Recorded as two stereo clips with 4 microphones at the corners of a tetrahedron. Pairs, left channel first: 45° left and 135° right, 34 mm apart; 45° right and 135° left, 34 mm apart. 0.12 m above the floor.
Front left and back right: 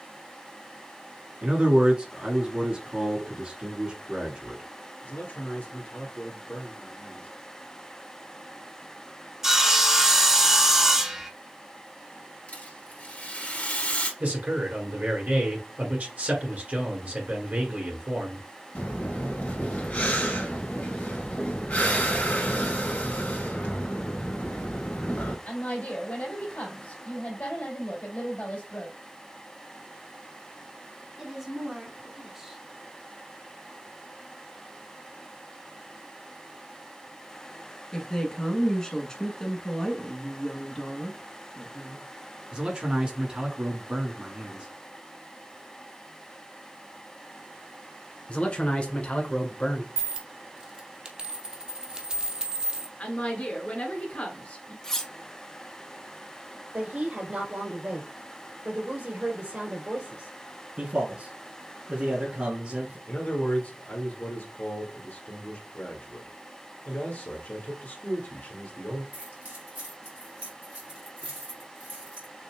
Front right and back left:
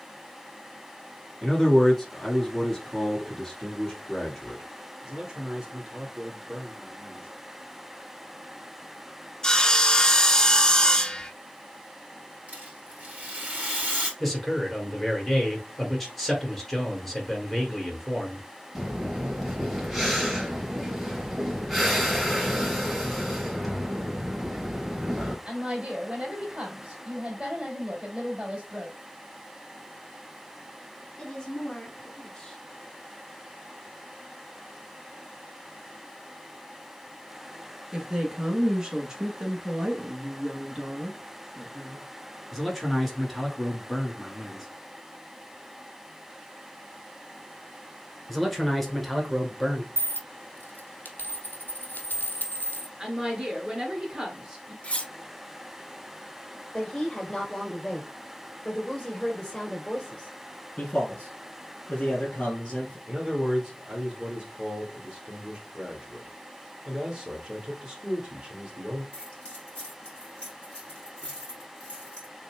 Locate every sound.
1.4 s a man speaking: 115° right, 1.9 m
5.0 s a man speaking: 80° left, 2.5 m
9.4 s sawing: 75° right, 0.6 m
12.5 s a rattle: 90° left, 2.5 m
14.2 s a man speaking: 130° right, 1.9 m
18.8 s breathing: 50° left, 2.5 m
25.4 s a woman speaking: 75° left, 2.5 m
31.2 s a woman speaking: 75° right, 1.4 m
37.9 s a woman speaking: 90° left, 1.1 m
42.5 s a man speaking: 135° right, 1.6 m
48.3 s a man speaking: 35° left, 1.4 m
50.0 s a dropped coin: 70° right, 0.9 m
53.0 s a woman speaking: 75° left, 2 m
54.8 s cutlery clinking: 25° right, 0.8 m
56.7 s a woman speaking: 105° right, 4 m
60.8 s a man speaking: 85° right, 3 m
63.1 s a man speaking: 75° left, 2 m
69.1 s keys jangling: 105° right, 3.5 m